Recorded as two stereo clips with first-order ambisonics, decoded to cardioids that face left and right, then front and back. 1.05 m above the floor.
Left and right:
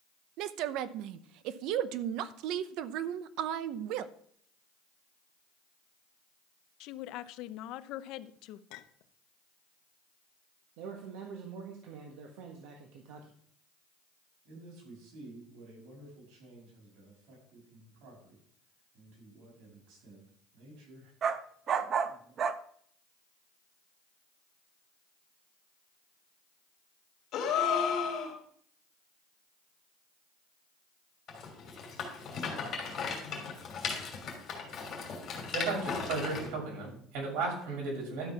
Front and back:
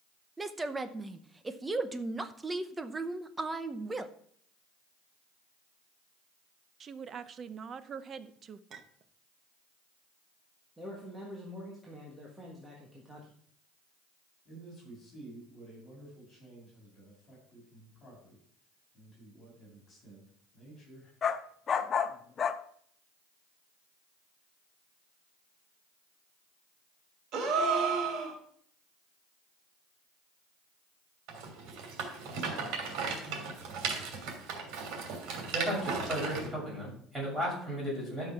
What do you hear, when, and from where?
0.4 s a woman speaking: 100° right, 0.7 m
6.8 s a woman speaking: 120° left, 0.6 m
8.7 s a clink: 120° left, 0.7 m
10.8 s a man speaking: 95° right, 1.6 m
14.4 s a man speaking: 70° right, 6.5 m
21.2 s a dog barking: 50° right, 0.5 m
27.3 s a gasp: 140° left, 2.5 m
31.3 s a rattle: 155° left, 3 m
35.5 s a man speaking: 100° right, 6 m